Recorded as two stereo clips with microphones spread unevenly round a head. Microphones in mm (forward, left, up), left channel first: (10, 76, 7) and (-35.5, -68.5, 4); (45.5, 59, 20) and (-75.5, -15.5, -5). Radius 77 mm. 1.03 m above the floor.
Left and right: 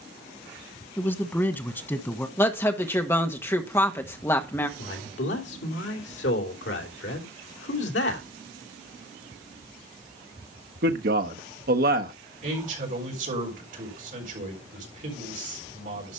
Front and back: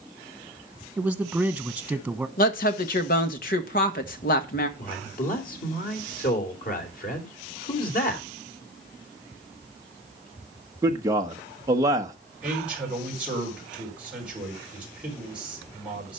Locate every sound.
1.0 s a man speaking: 145° left, 1.1 m
2.4 s a woman speaking: 5° right, 1.4 m
4.8 s a man speaking: 60° left, 3 m
10.8 s a man speaking: 85° right, 1.3 m
12.4 s a man speaking: 65° right, 4.5 m